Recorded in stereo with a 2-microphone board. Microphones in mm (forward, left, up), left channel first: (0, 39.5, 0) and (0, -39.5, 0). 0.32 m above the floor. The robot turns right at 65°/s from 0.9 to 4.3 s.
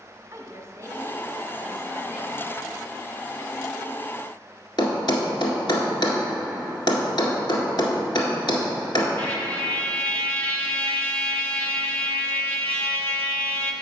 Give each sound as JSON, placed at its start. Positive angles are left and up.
{"t": 0.3, "sound": "a woman speaking", "azimuth_deg": -100, "distance_m": 1.4}
{"t": 4.8, "sound": "a thud", "side_deg": 70, "distance_m": 1.8}
{"t": 9.2, "sound": "a trumpet", "side_deg": 25, "distance_m": 1.2}